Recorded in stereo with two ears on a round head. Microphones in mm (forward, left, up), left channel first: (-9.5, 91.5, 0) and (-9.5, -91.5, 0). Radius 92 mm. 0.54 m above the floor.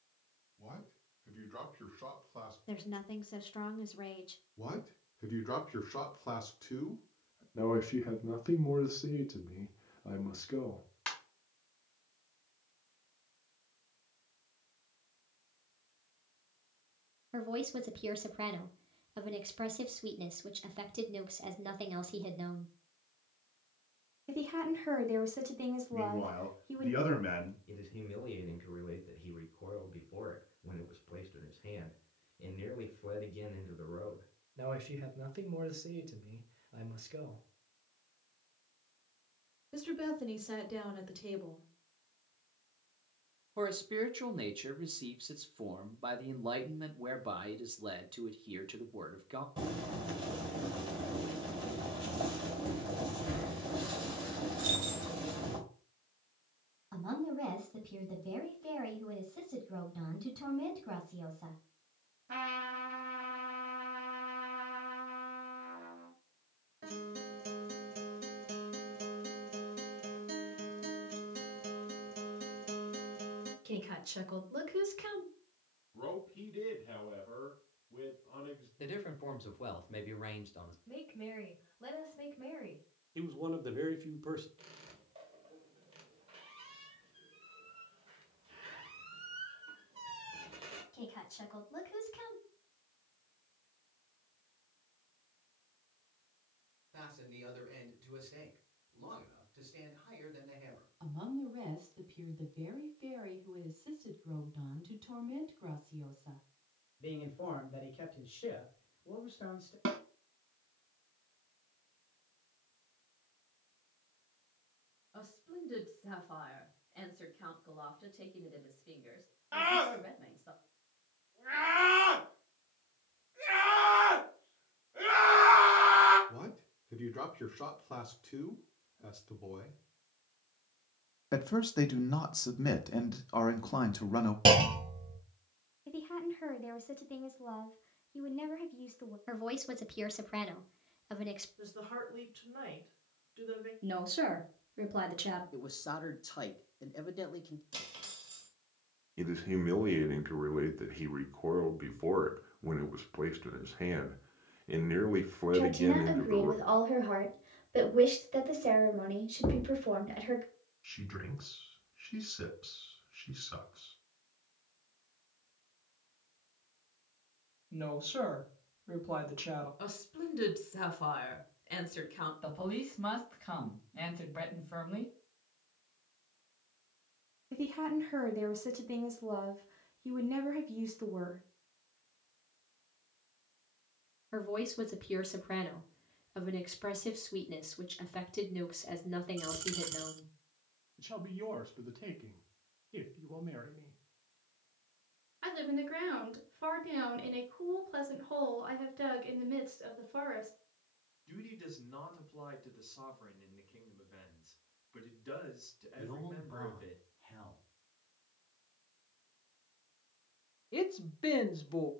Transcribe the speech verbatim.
What? Have you dropped your shot class? There's nothing so strong as rage. What? Have you dropped your shot class too? Now if she had nothing more to say to me, I must go. Her voice was a pure soprano, of an expressive sweetness which affected Noakes as nothing else he had known. If he hadn't heard there was such a thing as love, Meanwhile, he would... the other men... It is humiliating to relate that he recoiled before it when it was placed in his hand, and nearly fled again into the road. Now if she had nothing more to say to me, I must go. Mister Bethany sat down at the table. For a spiritual nature receives its form by the enlightenment whereby it is led to adhere to the Word of God. Among the rest appeared the very fairy who had assisted Grognon to torment Graciosa. Kennicott chuckled. Look who's come. Grope he did, however, with unex... The different forms of wealth may be arranged on... Make merry. Let us make merry. He was one of the very few persons... Kennicott chuckled. Look who's come. Fasten the other end to a stake, long enough to stand higher than the hammer. Among the rest appeared the very fairy who had assisted Grognon to torment Graciosa. Being informed that he kept his ship, Wolverstone st- A splendid sapphire, answered Count Galofta, taking it in his fingers. Ah! Mister Redmayne saw- ah! Ah! Ah! What? Have you dropped your shot flask too? Asked the boy. At first they do not submit and are inclined to run away. If he hadn't heard there was such a thing as love, he would never have used the word. Her voice was a pure soprano, of an ex- Does the heart leap tonight? Do the va- No, sir, replied the chap. It was soldered tight and evidently con- It is humiliating to relate that he recoiled before it when it was placed in his hand, and nearly fled Georgina again into agreed the... with all her heart, but wished that the ceremony should be performed at her... She drinks, she sips, she sucks. No, sir, replied the chattel. A splendid sapphire, answered Count... The police must come, answered Breton firmly. If he hadn't heard there was such a thing as love, he would never have used the word. Her voice was a pure soprano, of an expressive sweetness which affected Noakes as nothing else he had known. It shall be yours for the taking, if you will marry me. I live in the ground, far down in a cool, pleasant hole I have dug in the midst of the forest. Duty does not apply to the sovereign in the Kingdom of Ends, but it does to every member of it. Hell. It's Ben's book.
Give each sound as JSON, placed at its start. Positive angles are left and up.
{"t": 0.6, "sound": "a man speaking", "side_deg": 15, "distance_m": 3.0}
{"t": 2.7, "sound": "a woman speaking", "side_deg": 25, "distance_m": 0.9}
{"t": 4.6, "sound": "a man speaking", "side_deg": 20, "distance_m": 1.2}
{"t": 7.5, "sound": "a man speaking", "side_deg": 15, "distance_m": 0.8}
{"t": 11.1, "sound": "a ringtone", "side_deg": 5, "distance_m": 3.5}
{"t": 17.3, "sound": "a woman speaking", "side_deg": -25, "distance_m": 0.8}
{"t": 24.3, "sound": "a woman speaking", "side_deg": -15, "distance_m": 1.2}
{"t": 25.9, "sound": "a man speaking", "side_deg": 40, "distance_m": 3.0}
{"t": 27.7, "sound": "a man speaking", "side_deg": 45, "distance_m": 2.0}
{"t": 34.6, "sound": "a man speaking", "side_deg": -50, "distance_m": 1.6}
{"t": 39.7, "sound": "a woman speaking", "side_deg": -5, "distance_m": 1.6}
{"t": 43.6, "sound": "a man speaking", "side_deg": -25, "distance_m": 0.8}
{"t": 49.6, "sound": "boiling", "side_deg": -25, "distance_m": 3.0}
{"t": 54.6, "sound": "keys jangling", "side_deg": -70, "distance_m": 1.4}
{"t": 56.9, "sound": "a woman speaking", "side_deg": -15, "distance_m": 3.0}
{"t": 62.3, "sound": "a trumpet", "side_deg": -50, "distance_m": 1.9}
{"t": 66.8, "sound": "a guitar", "side_deg": -45, "distance_m": 1.3}
{"t": 73.7, "sound": "a woman speaking", "side_deg": -55, "distance_m": 1.8}
{"t": 75.9, "sound": "a man speaking", "side_deg": 30, "distance_m": 3.5}
{"t": 78.8, "sound": "a man speaking", "side_deg": 35, "distance_m": 1.1}
{"t": 80.9, "sound": "a woman speaking", "side_deg": 5, "distance_m": 3.0}
{"t": 83.2, "sound": "a man speaking", "side_deg": -20, "distance_m": 1.0}
{"t": 84.6, "sound": "a squeak", "side_deg": -30, "distance_m": 1.5}
{"t": 90.9, "sound": "a woman speaking", "side_deg": 15, "distance_m": 4.0}
{"t": 96.9, "sound": "a man speaking", "side_deg": -65, "distance_m": 3.0}
{"t": 101.0, "sound": "a woman speaking", "side_deg": -25, "distance_m": 2.5}
{"t": 107.0, "sound": "a man speaking", "side_deg": 30, "distance_m": 2.0}
{"t": 109.8, "sound": "a snare drum", "side_deg": -65, "distance_m": 0.8}
{"t": 115.1, "sound": "a woman speaking", "side_deg": 5, "distance_m": 2.5}
{"t": 119.5, "sound": "a scream", "side_deg": -10, "distance_m": 3.0}
{"t": 126.3, "sound": "a man speaking", "side_deg": -5, "distance_m": 1.2}
{"t": 131.3, "sound": "a man speaking", "side_deg": 20, "distance_m": 0.7}
{"t": 134.4, "sound": "a clunk", "side_deg": -25, "distance_m": 0.8}
{"t": 135.9, "sound": "a woman speaking", "side_deg": 10, "distance_m": 1.0}
{"t": 139.3, "sound": "a woman speaking", "side_deg": 0, "distance_m": 0.9}
{"t": 141.6, "sound": "a woman speaking", "side_deg": -55, "distance_m": 1.6}
{"t": 143.8, "sound": "a woman speaking", "side_deg": -45, "distance_m": 1.1}
{"t": 145.5, "sound": "a man speaking", "side_deg": 20, "distance_m": 0.7}
{"t": 147.7, "sound": "cutlery clinking", "side_deg": -20, "distance_m": 1.3}
{"t": 149.2, "sound": "a man speaking", "side_deg": -15, "distance_m": 0.9}
{"t": 155.5, "sound": "a woman speaking", "side_deg": -40, "distance_m": 2.5}
{"t": 159.4, "sound": "a thud", "side_deg": 20, "distance_m": 1.5}
{"t": 160.8, "sound": "a man speaking", "side_deg": -5, "distance_m": 4.0}
{"t": 167.7, "sound": "a woman speaking", "side_deg": -15, "distance_m": 2.5}
{"t": 169.8, "sound": "a woman speaking", "side_deg": 45, "distance_m": 1.9}
{"t": 172.4, "sound": "a man speaking", "side_deg": 5, "distance_m": 3.0}
{"t": 177.5, "sound": "a woman speaking", "side_deg": -15, "distance_m": 1.1}
{"t": 184.3, "sound": "a woman speaking", "side_deg": 0, "distance_m": 1.1}
{"t": 189.4, "sound": "a dropped coin", "side_deg": -70, "distance_m": 0.5}
{"t": 191.0, "sound": "a woman speaking", "side_deg": -20, "distance_m": 1.0}
{"t": 195.4, "sound": "a woman speaking", "side_deg": -60, "distance_m": 1.7}
{"t": 201.3, "sound": "a man speaking", "side_deg": 0, "distance_m": 3.5}
{"t": 206.0, "sound": "a man speaking", "side_deg": 5, "distance_m": 3.5}
{"t": 210.7, "sound": "a woman speaking", "side_deg": 25, "distance_m": 0.9}